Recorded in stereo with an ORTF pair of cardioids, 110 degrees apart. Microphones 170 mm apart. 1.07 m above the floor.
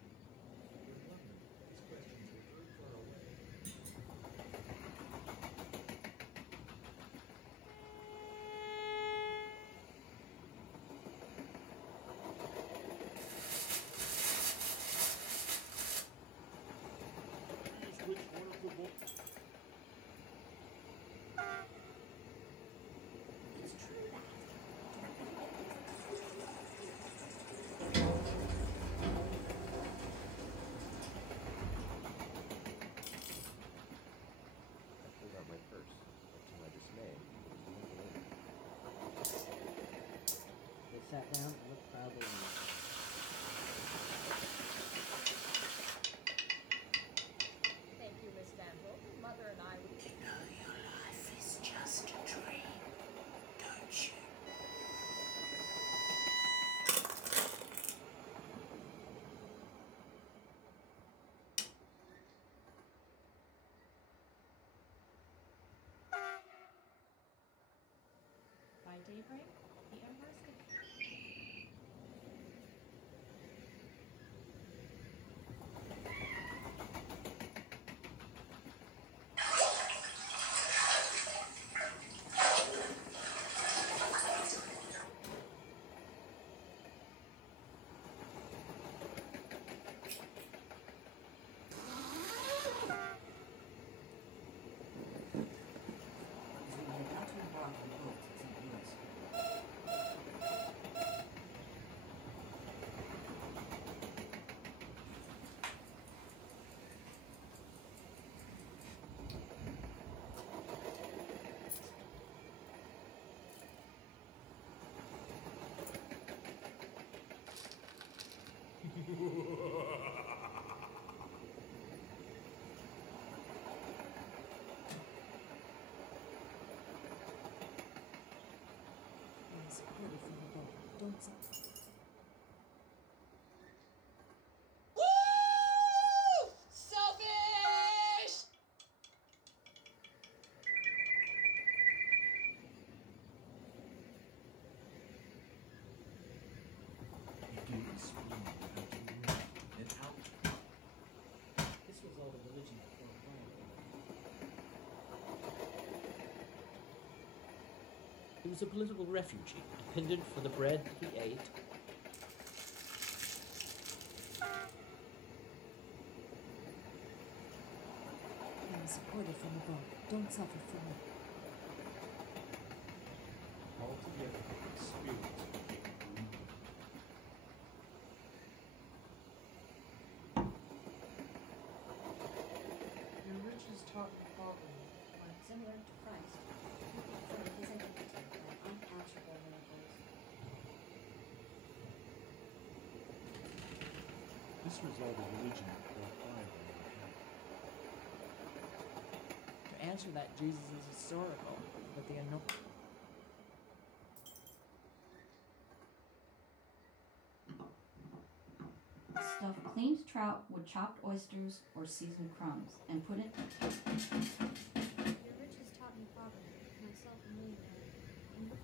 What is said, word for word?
Which one of the books? It's true that. I pulled out my purse, but to my dismay, it was nothing in it. They sat down and looked proudly at me. Thank you, Miss Stanhope. Mother and I would... You know your life is just a dream, don't you? By daybreak, the Emperor's good. It's pretty for the dog, don't it? Woo! Selfish! You do this for me. Out. This was all the religion of poor He was a political refugee, dependent for the bread he ate. I am supported from above. Don't suffer from it. Altogether, experience. Riches taught me poverty. Similar to Christ, he confirmed his identity by unanswerable miracles. This was all the religion of poor Clive ever had. To answer that, Jesus is historical, but the unknown. Stuff cleaned trout with chopped oysters or seasoned crumbs and put it. Your riches taught me poverty, myself a millionaire.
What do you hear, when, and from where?
0.9 s a man speaking: 60° right, 1.0 m
3.6 s a clunk: 60° right, 2.5 m
7.7 s a violin: 65° left, 0.7 m
13.2 s tearing paper: 60° right, 1.7 m
17.6 s a man speaking: 40° right, 0.6 m
19.0 s a dropped coin: 25° right, 0.9 m
23.5 s a woman speaking: 40° right, 1.1 m
25.9 s dripping: 15° left, 0.6 m
27.8 s a sliding door: 60° right, 1.9 m
33.0 s cutlery clinking: 60° left, 0.9 m
35.0 s a man speaking: 10° left, 0.6 m
39.2 s a dropped coin: 50° right, 1.6 m
40.9 s a man speaking: 55° left, 0.5 m
42.2 s frying: 55° right, 1.9 m
45.0 s cutlery clinking: 50° right, 1.0 m
48.0 s a woman speaking: 20° right, 0.7 m
50.0 s whispering: 50° right, 0.8 m
54.5 s a violin: 55° right, 1.0 m
56.9 s crushing: 40° right, 0.9 m
61.6 s a snare drum: 55° left, 0.9 m
68.8 s a woman speaking: 50° left, 0.8 m
70.7 s a bird: 45° right, 1.0 m
75.7 s a cat meowing: 70° right, 1.0 m
79.4 s a splash: 55° right, 1.3 m
85.2 s a gunshot: 70° left, 0.8 m
90.1 s keys jangling: 60° right, 2.5 m
91.7 s a zipper: 60° right, 0.5 m
96.7 s a man speaking: 55° right, 1.6 m
99.3 s an alarm clock: 50° right, 1.3 m
105.0 s ticking: 60° right, 1.8 m
109.1 s chewing: 65° right, 2.5 m
111.7 s keys jangling: 35° left, 0.6 m
117.5 s a rattle: 20° right, 0.5 m
118.8 s laughter: 35° left, 0.6 m
124.9 s a microwave: 65° left, 0.9 m
129.5 s a woman speaking: 60° left, 0.5 m
131.4 s a dropped coin: 65° right, 2 m
135.0 s a shout: 45° right, 1.0 m
138.5 s cutlery clinking: 40° right, 1.0 m
140.7 s an alarm: 60° right, 2 m
147.5 s a man speaking: 60° right, 1.4 m
149.3 s a door slam: 45° left, 0.8 m
151.9 s a man speaking: 60° right, 2.5 m
158.4 s a man speaking: 35° left, 0.5 m
162.1 s crumpling: 15° right, 0.6 m
168.7 s a woman speaking: 55° left, 0.5 m
173.8 s a man speaking: 60° right, 1.9 m
180.4 s a door slam: 35° right, 1.1 m
183.2 s a woman speaking: 60° right, 1.4 m
185.4 s a woman speaking: 60° right, 2 m
190.3 s a crack: 60° right, 2.5 m
193.3 s a squeak: 60° right, 2 m
194.6 s a man speaking: 65° right, 0.6 m
199.7 s a woman speaking: 65° left, 0.5 m
202.5 s a clap: 55° left, 0.9 m
204.2 s a dropped coin: 60° right, 2 m
207.5 s tapping: 60° right, 2 m
209.2 s a woman speaking: 50° right, 1.4 m
213.3 s dishes clattering: 70° left, 1.1 m
215.2 s a woman speaking: 65° left, 0.8 m